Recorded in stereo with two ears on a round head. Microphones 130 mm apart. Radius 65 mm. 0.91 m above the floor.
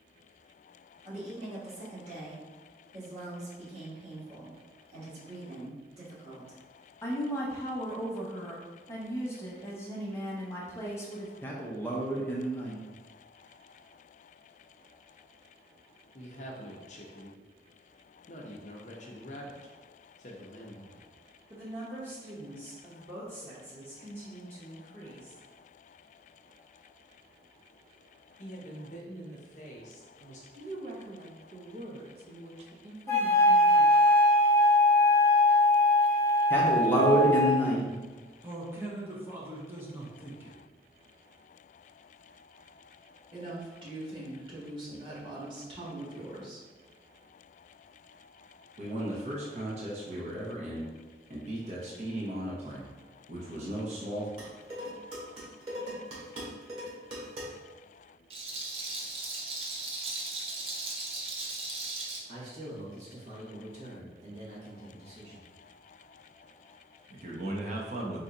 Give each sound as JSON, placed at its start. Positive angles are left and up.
{"t": 1.0, "sound": "a woman speaking", "side_deg": -45, "distance_m": 2.0}
{"t": 7.0, "sound": "a woman speaking", "side_deg": 20, "distance_m": 1.0}
{"t": 11.4, "sound": "a man speaking", "side_deg": 15, "distance_m": 0.6}
{"t": 16.1, "sound": "a woman speaking", "side_deg": 50, "distance_m": 0.6}
{"t": 21.5, "sound": "a woman speaking", "side_deg": -20, "distance_m": 1.0}
{"t": 28.4, "sound": "a woman speaking", "side_deg": 55, "distance_m": 1.0}
{"t": 30.5, "sound": "a woman speaking", "side_deg": -45, "distance_m": 0.7}
{"t": 33.1, "sound": "a flute", "side_deg": 20, "distance_m": 0.8}
{"t": 36.5, "sound": "a man speaking", "side_deg": 15, "distance_m": 0.8}
{"t": 38.4, "sound": "a man speaking", "side_deg": -15, "distance_m": 0.9}
{"t": 43.3, "sound": "a woman speaking", "side_deg": -35, "distance_m": 1.6}
{"t": 48.8, "sound": "a man speaking", "side_deg": -50, "distance_m": 0.9}
{"t": 54.4, "sound": "dishes clattering", "side_deg": -40, "distance_m": 1.8}
{"t": 58.3, "sound": "a rattle", "side_deg": -40, "distance_m": 0.8}
{"t": 62.3, "sound": "a man speaking", "side_deg": -50, "distance_m": 1.5}
{"t": 67.1, "sound": "a man speaking", "side_deg": -50, "distance_m": 0.9}